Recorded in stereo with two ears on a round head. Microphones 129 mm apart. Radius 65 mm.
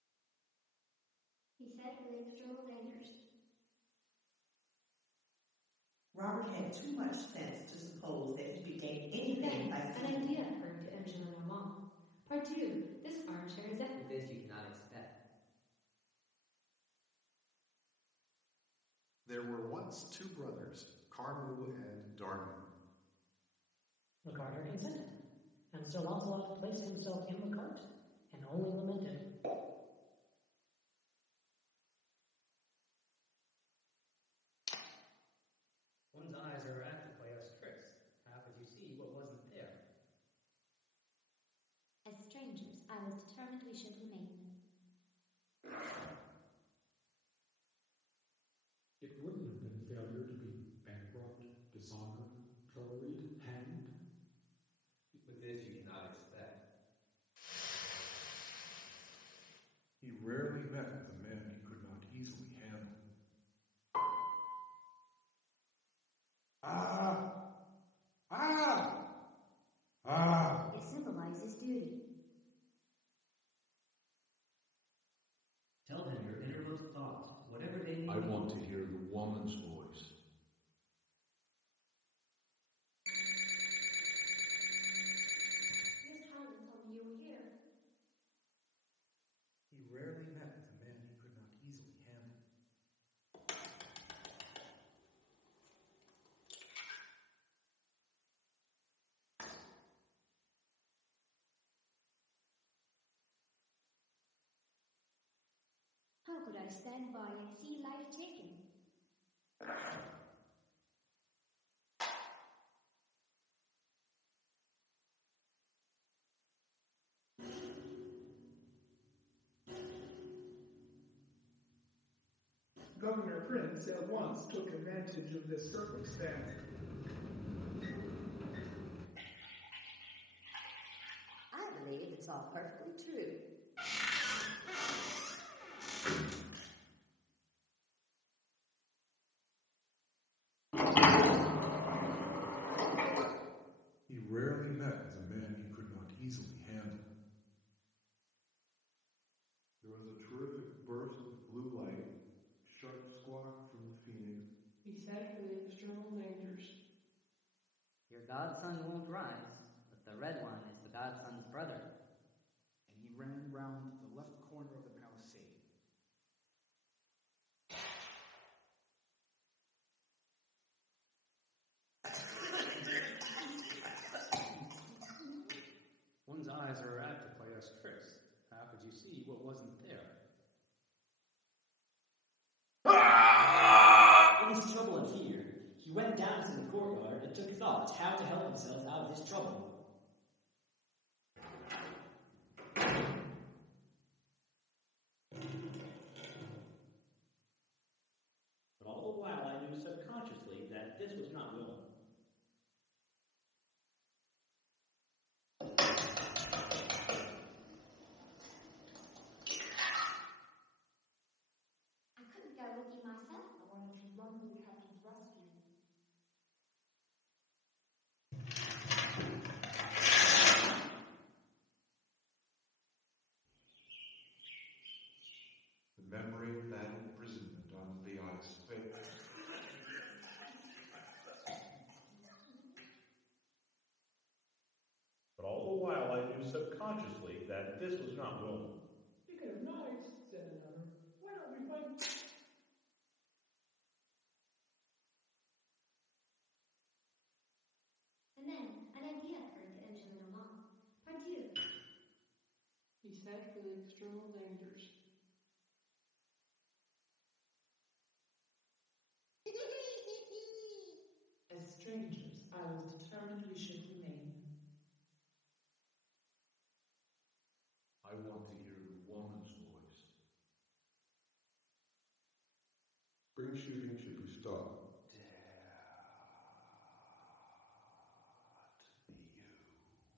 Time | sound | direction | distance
1.6 | a woman speaking | 50° right (ahead or behind) | 3.5 m
6.1 | a woman speaking | 25° right (ahead or behind) | 2.5 m
9.3 | a woman speaking | 45° left (ahead or behind) | 1.8 m
14.0 | a man speaking | 5° right (ahead or behind) | 1.2 m
19.3 | a man speaking | 5° left (ahead or behind) | 1.1 m
24.2 | a man speaking | 15° left (ahead or behind) | 1.5 m
29.4 | a pop | 75° right (ahead or behind) | 1.8 m
34.7 | a camera shutter | 25° left (ahead or behind) | 0.6 m
36.1 | a man speaking | 55° left (ahead or behind) | 1.6 m
42.0 | a woman speaking | 35° left (ahead or behind) | 0.8 m
45.6 | a zipper | 45° right (ahead or behind) | 3.5 m
49.0 | a man speaking | 5° left (ahead or behind) | 1.7 m
55.3 | a man speaking | 45° left (ahead or behind) | 1.9 m
57.4 | a splash | 65° left (ahead or behind) | 0.6 m
60.0 | a man speaking | 15° left (ahead or behind) | 1.0 m
63.9 | a piano | 45° left (ahead or behind) | 1.3 m
66.6 | a scream | 20° left (ahead or behind) | 0.8 m
70.7 | a woman speaking | 20° left (ahead or behind) | 0.8 m
75.9 | a man speaking | 65° right (ahead or behind) | 2.5 m
78.1 | a man speaking | 35° right (ahead or behind) | 0.8 m
83.1 | an alarm clock | 20° right (ahead or behind) | 0.8 m
86.0 | a woman speaking | 45° right (ahead or behind) | 2 m
89.7 | a man speaking | 20° left (ahead or behind) | 1.2 m
93.3 | a crack | 35° left (ahead or behind) | 0.7 m
99.4 | writing | 10° right (ahead or behind) | 2.5 m
106.2 | a woman speaking | 30° right (ahead or behind) | 0.8 m
109.6 | a zipper | 15° left (ahead or behind) | 0.9 m
112.0 | a clap | centre (ahead or behind) | 1.2 m
117.4 | a rattle | 60° right (ahead or behind) | 2.5 m
123.0 | a woman speaking | 75° right (ahead or behind) | 3 m
125.6 | a sliding door | centre (ahead or behind) | 0.6 m
129.2 | typing on a keyboard | 25° right (ahead or behind) | 3.5 m
131.5 | a woman speaking | 25° right (ahead or behind) | 0.9 m
133.8 | a cupboard door | centre (ahead or behind) | 0.7 m
136.5 | a camera shutter | 15° right (ahead or behind) | 1.4 m
140.7 | a sliding door | 10° left (ahead or behind) | 0.7 m
144.1 | a man speaking | 25° left (ahead or behind) | 0.8 m
149.8 | a man speaking | 20° right (ahead or behind) | 1.3 m
154.8 | a woman speaking | 55° right (ahead or behind) | 2 m
158.1 | a man speaking | 15° left (ahead or behind) | 0.7 m
162.9 | a man speaking | 5° right (ahead or behind) | 0.8 m
167.7 | a gunshot | 40° right (ahead or behind) | 3 m
172.0 | a cough | 20° right (ahead or behind) | 0.7 m
176.3 | a man speaking | 30° right (ahead or behind) | 0.7 m
182.8 | a scream | 5° right (ahead or behind) | 1.0 m
184.4 | a man speaking | 40° right (ahead or behind) | 1.3 m
191.4 | a door slam | 65° right (ahead or behind) | 2 m
195.3 | dripping | 45° right (ahead or behind) | 1.2 m
198.8 | a man speaking | 40° left (ahead or behind) | 1.1 m
205.6 | a crack | 30° right (ahead or behind) | 1.3 m
212.2 | a woman speaking | 5° right (ahead or behind) | 2.5 m
213.6 | a woman speaking | 20° right (ahead or behind) | 2.5 m
218.3 | tearing paper | 50° left (ahead or behind) | 0.8 m
220.6 | a pop | 25° left (ahead or behind) | 0.8 m
223.4 | a bird | 30° right (ahead or behind) | 1.4 m
226.0 | a man speaking | 5° right (ahead or behind) | 1.7 m
228.9 | a cough | 20° right (ahead or behind) | 1.6 m
235.4 | a man speaking | 5° right (ahead or behind) | 2 m
239.3 | a woman speaking | 55° right (ahead or behind) | 1.4 m
242.0 | crushing | 25° right (ahead or behind) | 2 m
248.4 | a woman speaking | 45° left (ahead or behind) | 2 m
251.6 | a piano | 55° right (ahead or behind) | 1.5 m
253.0 | a woman speaking | 30° right (ahead or behind) | 1.0 m
259.5 | laughter | 30° left (ahead or behind) | 1.0 m
261.5 | a woman speaking | 45° left (ahead or behind) | 2.5 m
268.0 | a man speaking | 10° right (ahead or behind) | 1.7 m
273.4 | a man speaking | 45° left (ahead or behind) | 1.2 m
275.1 | whispering | 15° left (ahead or behind) | 1.6 m